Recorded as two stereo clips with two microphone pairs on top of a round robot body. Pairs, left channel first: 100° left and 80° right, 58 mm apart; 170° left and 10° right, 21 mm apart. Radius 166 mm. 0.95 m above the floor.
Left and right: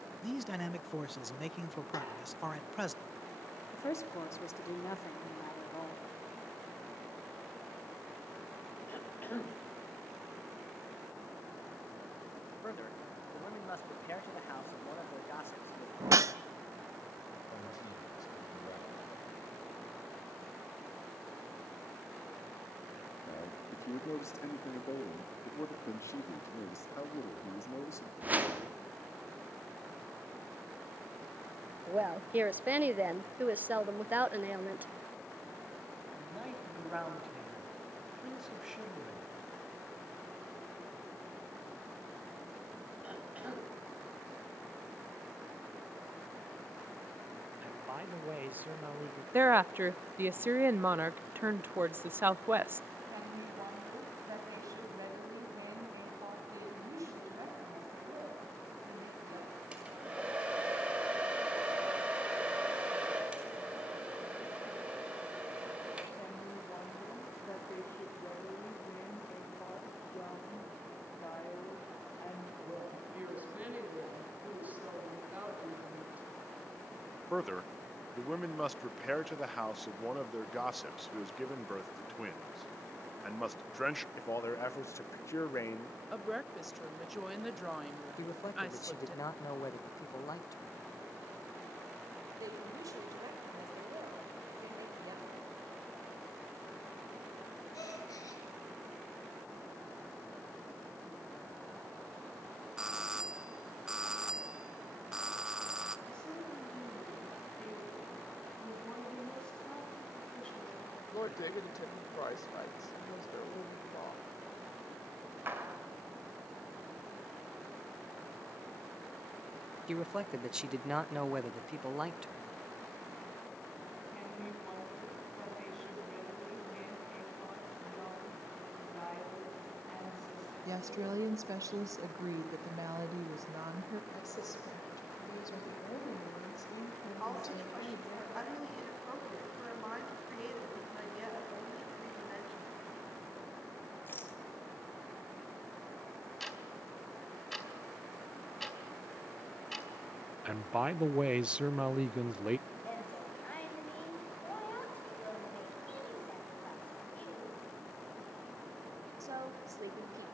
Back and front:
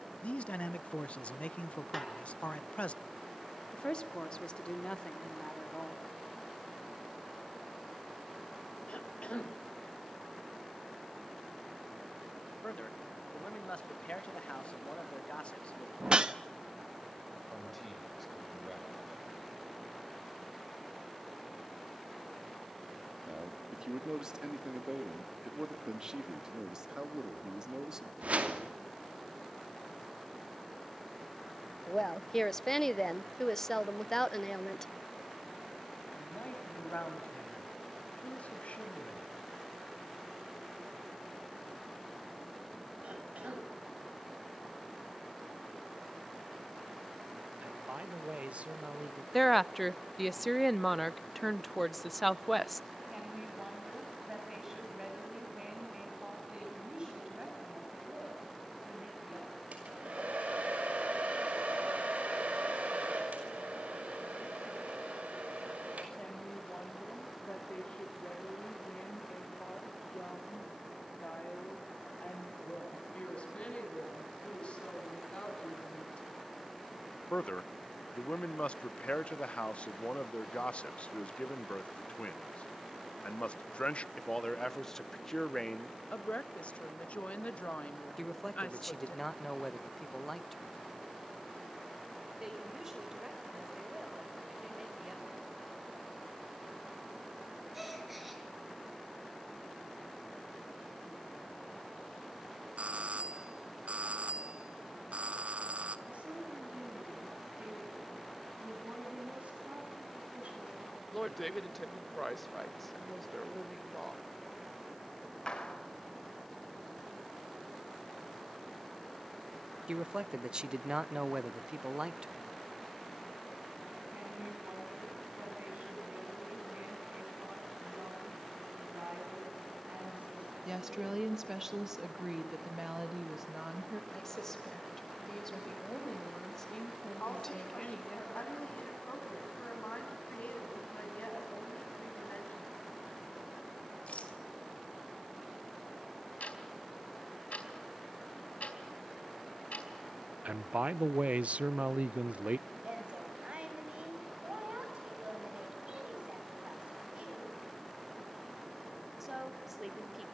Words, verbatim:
These dynamic forces making for progress are at present. The first course was to do nothing, no matter at all. Further, the women must repair to the house of one of their gossips who had Now, if you had noticed anything about him, it would have been cheating to notice how little he was noticeable. Well, here is Fanny, then, who is seldom without an ailment. The knight of the round table, Prince of Chivalry. By the way, Sir Malik... Thereafter, the Assyrian monarch turned towards the southwest. Can we wonder that they should readily gain a thought they usually recognize the good and neglect? Can we wonder that they should readily gain a thought young, dire, and good? Here is Fanny, then, who is so without you. Further, the women must repair to the house of one of their gossips who has given birth to twins, and must drench if all their efforts to procure rain. A breakfast room, the joy in the drawing room. He reflected I that she did not know whether the people liked her. They can usually direct them as they will, if they make the effort. Was one of the most trusted officials on the Lord David attended prize fights and was their living mock. He reflected that she did not know whether the people liked her. Can we wonder that they should readily win a thought young, dire, and susceptible? The Australian specialists agreed that the malady was non-herpes. I suspect these are the only ones income All such questions are utterly inappropriate for a mind created with an idea of only three dimensions. And by the way, Sir Maligan's late... And so kindly, why else would you eliminate any sacrifice? You... So, sleeping people.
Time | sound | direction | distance
0.2 | a man speaking | 165° right | 0.7 m
1.9 | a snare drum | 85° left | 4.5 m
3.7 | a woman speaking | 135° left | 2.5 m
8.9 | a cough | 155° left | 1.7 m
12.6 | a man speaking | 150° left | 1.8 m
16.0 | a whoosh | 55° right | 1.1 m
17.5 | a man speaking | 95° left | 5.5 m
23.3 | a man speaking | 60° left | 2 m
28.2 | a whoosh | 25° right | 3 m
31.9 | a woman speaking | 125° right | 0.7 m
36.1 | a man speaking | 165° right | 6 m
43.0 | a cough | 15° right | 7.5 m
47.6 | a man speaking | 30° right | 1.4 m
49.3 | a woman speaking | 100° right | 0.8 m
53.1 | a woman speaking | 80° right | 7 m
56.5 | a woman speaking | 55° right | 6 m
59.7 | a hair dryer | 10° right | 6 m
66.2 | a woman speaking | 145° left | 3 m
72.6 | a woman speaking | 145° right | 8.5 m
77.3 | a man speaking | 165° right | 0.7 m
84.2 | a man speaking | 120° left | 1.1 m
86.1 | a woman speaking | 165° right | 1.5 m
88.2 | a man speaking | 100° left | 1.2 m
92.4 | a woman speaking | 70° right | 4 m
97.7 | a gasp | 80° left | 6.5 m
102.8 | a doorbell | 10° right | 1.2 m
106.1 | a woman speaking | 25° left | 10 m
111.1 | a woman speaking | 95° left | 1.4 m
115.5 | a clap | 135° right | 5 m
119.9 | a man speaking | 30° right | 0.8 m
124.1 | a woman speaking | 15° left | 10 m
130.7 | a woman speaking | 75° right | 1.6 m
134.1 | a woman speaking | 110° left | 6.5 m
137.2 | a woman speaking | 165° right | 8.5 m
144.1 | a rattle | 150° left | 3.5 m
146.4 | ticking | 175° right | 4 m
150.4 | a man speaking | 15° right | 0.5 m
152.7 | a woman speaking | 30° left | 7.5 m
159.2 | a woman speaking | 80° right | 4 m